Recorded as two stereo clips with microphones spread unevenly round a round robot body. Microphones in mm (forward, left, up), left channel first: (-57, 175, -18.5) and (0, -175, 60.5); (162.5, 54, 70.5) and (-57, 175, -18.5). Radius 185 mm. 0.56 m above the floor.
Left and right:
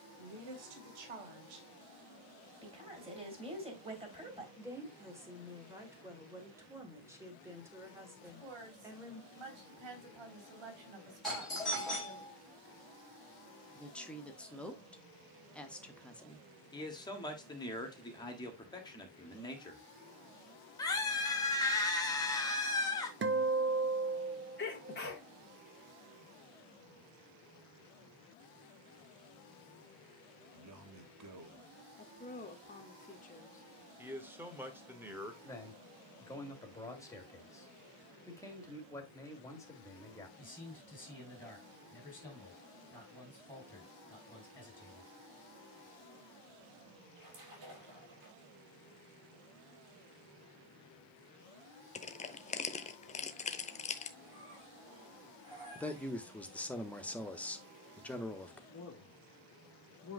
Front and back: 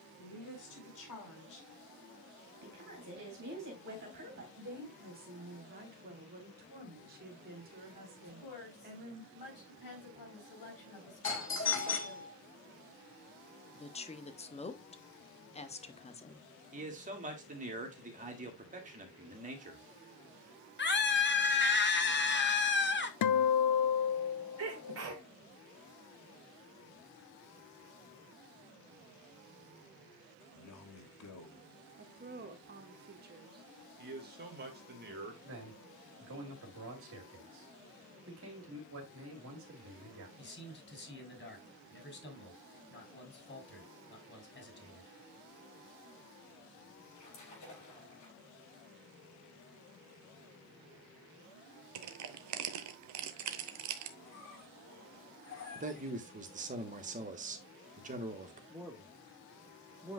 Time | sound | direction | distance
0.2 | a woman speaking | 70° right | 2.5 m
2.6 | a woman speaking | 160° right | 3 m
4.6 | a woman speaking | 170° right | 2 m
8.2 | a woman speaking | 60° right | 3.5 m
11.2 | a doorbell | 15° left | 3.5 m
13.7 | a woman speaking | 50° left | 1.0 m
16.7 | a man speaking | 160° left | 1.5 m
20.8 | a scream | 25° left | 1.7 m
23.2 | a guitar | 15° right | 0.5 m
24.6 | a sneeze | 155° left | 1.9 m
30.5 | a man speaking | 40° right | 1.2 m
32.0 | a woman speaking | 155° left | 1.3 m
34.0 | a man speaking | 170° right | 1.5 m
35.4 | a man speaking | 175° left | 2 m
40.4 | a man speaking | 20° left | 4 m
47.2 | a splash | 40° right | 5.5 m
52.0 | crushing | 170° left | 0.7 m
54.2 | a squeak | straight ahead | 4.5 m
55.8 | a man speaking | 175° left | 1.0 m
58.7 | a man speaking | 90° left | 1.2 m